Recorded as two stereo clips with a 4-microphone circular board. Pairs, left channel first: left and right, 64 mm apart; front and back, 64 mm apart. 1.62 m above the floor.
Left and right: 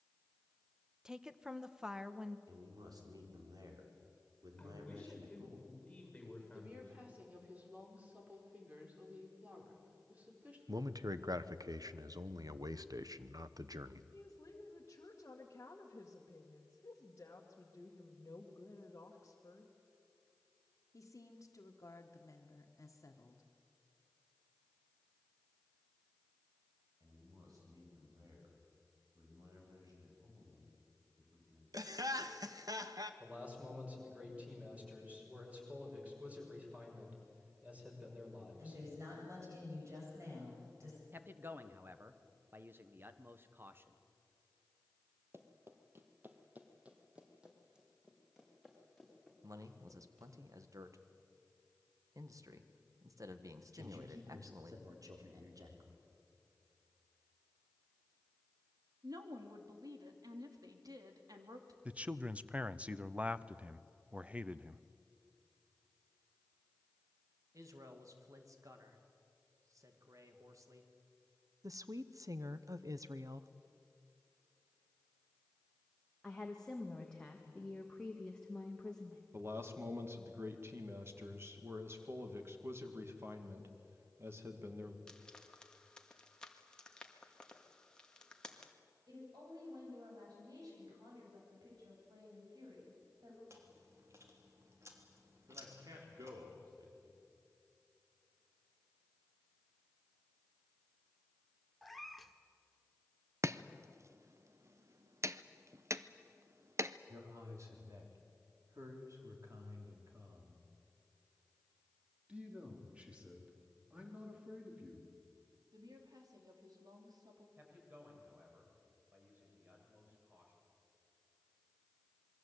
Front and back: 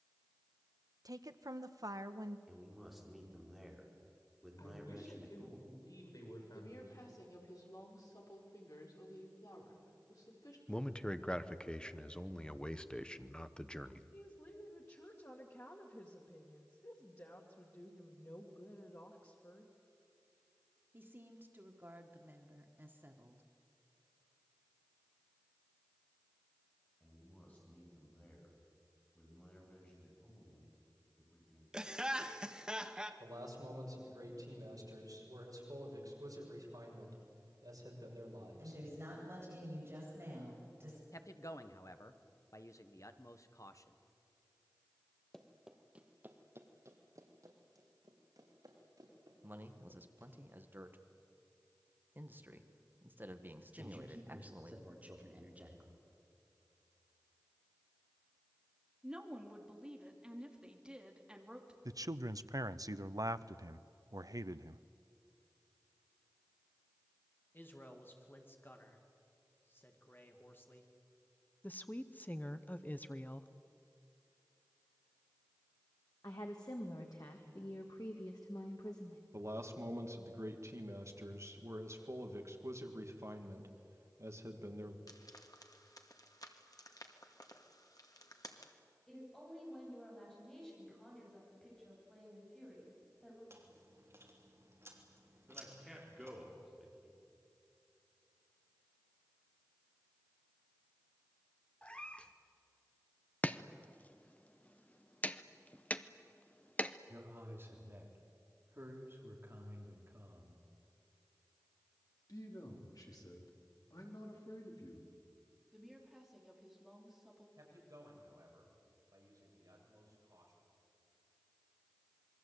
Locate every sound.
1.1 s a woman speaking: 170° right, 1.1 m
2.5 s a man speaking: 90° right, 4.5 m
4.6 s a man speaking: 15° left, 8 m
6.5 s a woman speaking: 25° right, 5 m
10.7 s a man speaking: 75° right, 1.0 m
14.1 s a woman speaking: 40° left, 2 m
20.9 s a woman speaking: 125° left, 1.6 m
27.0 s a man speaking: 65° right, 9.5 m
31.7 s laughter: 100° right, 1.7 m
33.2 s a man speaking: 160° right, 6.5 m
38.6 s a woman speaking: 130° right, 9 m
41.1 s a man speaking: 35° right, 1.3 m
45.3 s running footsteps: 80° right, 2 m; by 50.3 s straight behind, 7.5 m
49.4 s a man speaking: 120° right, 1.6 m
53.7 s a man speaking: 110° right, 4 m
59.0 s a woman speaking: 105° right, 2.5 m
61.9 s a man speaking: 160° right, 0.7 m
67.5 s a man speaking: 55° right, 2.5 m
71.6 s a woman speaking: 65° right, 0.9 m
76.2 s a woman speaking: 10° left, 1.9 m
79.3 s a man speaking: 140° right, 2.5 m
85.1 s frying: 15° left, 1.9 m
89.1 s a woman speaking: 80° right, 9.5 m
93.5 s chewing: 135° right, 3.5 m
95.5 s a man speaking: 95° right, 3.5 m
101.8 s a cat meowing: straight ahead, 1.3 m
103.4 s chopping: 60° right, 0.7 m
107.1 s a man speaking: 130° right, 3.5 m
112.3 s a man speaking: 20° right, 4 m
115.7 s a woman speaking: 90° right, 4 m
117.6 s a man speaking: 150° right, 6.5 m